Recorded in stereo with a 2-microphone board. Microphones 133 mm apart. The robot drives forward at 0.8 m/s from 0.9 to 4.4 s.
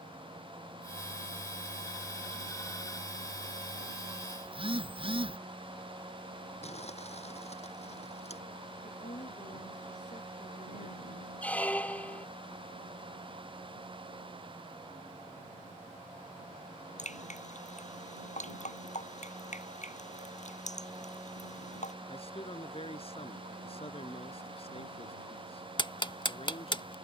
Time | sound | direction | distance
4.5 | a phone buzzing | 45° right (ahead or behind) | ?
6.6 | crumpling | 50° left (ahead or behind) | ?
8.8 | a woman speaking | 70° left (ahead or behind) | ?
11.4 | a squeak | 10° left (ahead or behind) | ?
17.0 | dripping | 65° left (ahead or behind) | ?
22.1 | a man speaking | 45° left (ahead or behind) | ?
25.8 | ticking | 40° left (ahead or behind) | ?